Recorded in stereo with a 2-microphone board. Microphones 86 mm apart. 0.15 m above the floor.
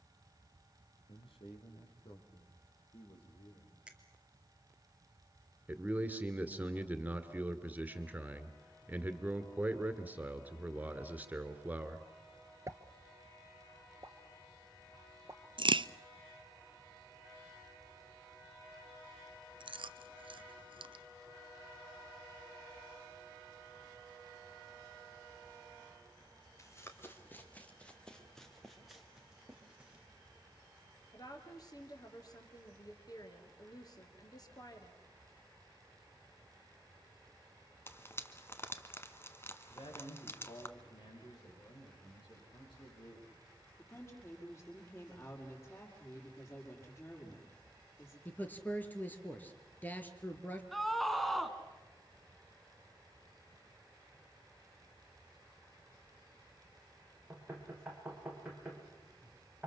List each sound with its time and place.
1.1 s a man speaking: 70° left (ahead or behind), 4.5 m; by 3.8 s 80° left, 8 m
3.9 s a finger snap: 10° right (ahead or behind), 3 m
5.7 s a man speaking: 15° right (ahead or behind), 2 m
12.7 s a pop: 30° right (ahead or behind), 1.1 m
15.6 s a crack: 65° right (ahead or behind), 0.5 m
19.6 s chewing: 65° right (ahead or behind), 0.5 m
26.6 s running footsteps: 30° left (ahead or behind), 3 m; by 30.1 s 10° right (ahead or behind), 5 m
31.1 s a woman speaking: 45° left (ahead or behind), 3 m
37.9 s frying: 25° left (ahead or behind), 1.3 m
39.7 s a man speaking: 55° left (ahead or behind), 10 m
43.8 s a woman speaking: 30° left (ahead or behind), 5.5 m
48.2 s a man speaking: 20° left (ahead or behind), 2.5 m
50.7 s a scream: centre (ahead or behind), 1.5 m
57.3 s knocking: 15° right (ahead or behind), 5.5 m